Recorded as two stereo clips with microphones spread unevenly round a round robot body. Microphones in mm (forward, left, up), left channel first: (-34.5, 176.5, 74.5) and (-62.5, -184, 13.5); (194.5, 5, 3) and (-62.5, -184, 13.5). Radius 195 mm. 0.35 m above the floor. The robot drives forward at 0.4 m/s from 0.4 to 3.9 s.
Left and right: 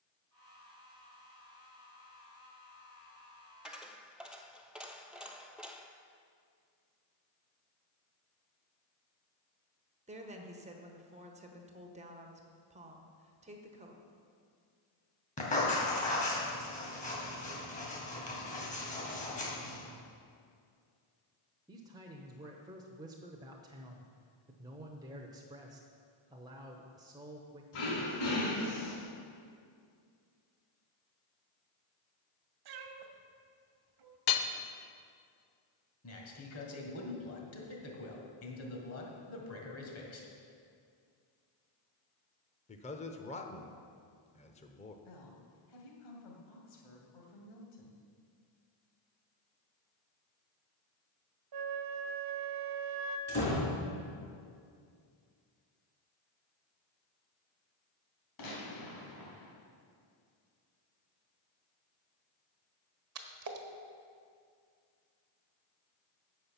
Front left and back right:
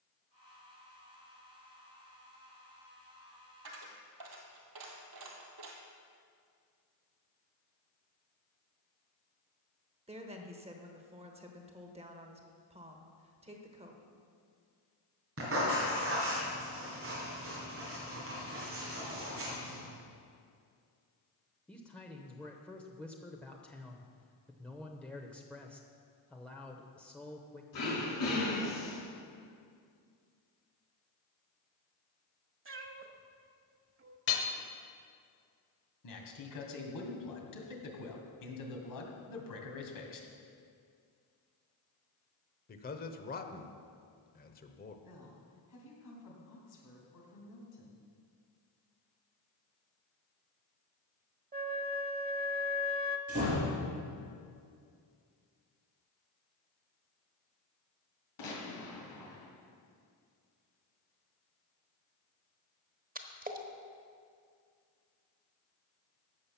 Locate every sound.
3.6 s a dropped coin: 175° left, 1.0 m
10.1 s a woman speaking: 90° right, 1.3 m
15.4 s writing: 160° left, 2.5 m
21.7 s a man speaking: 45° right, 0.9 m
27.7 s throat clearing: 70° left, 4.5 m
32.6 s a cat meowing: 95° right, 1.1 m
34.3 s hammering: 85° left, 0.9 m
36.0 s a man speaking: 30° left, 2 m
42.7 s a man speaking: 10° left, 0.9 m
45.0 s a woman speaking: 75° left, 2.5 m
51.5 s a flute: 80° right, 1.0 m
53.3 s a door slam: 150° left, 5 m
58.4 s a gunshot: 45° left, 3.5 m
63.1 s a splash: 85° right, 1.3 m